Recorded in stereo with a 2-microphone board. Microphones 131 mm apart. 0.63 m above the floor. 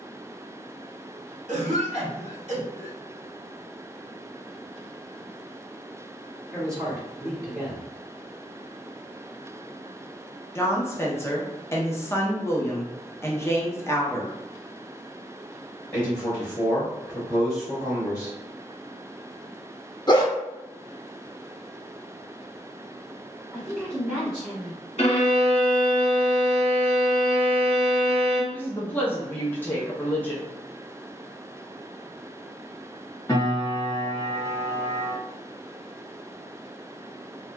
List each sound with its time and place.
1.5 s a cough: 65° right (ahead or behind), 1.5 m
6.5 s a man speaking: 25° right (ahead or behind), 1.4 m
10.6 s a woman speaking: 20° left (ahead or behind), 0.6 m
15.9 s a man speaking: 15° left (ahead or behind), 1.4 m
20.1 s a dog barking: 30° left (ahead or behind), 0.6 m
23.5 s a woman speaking: 5° right (ahead or behind), 1.6 m
25.0 s a violin: 55° left (ahead or behind), 1.5 m
28.5 s a woman speaking: 15° left (ahead or behind), 0.5 m
33.3 s a piano: 25° left (ahead or behind), 1.0 m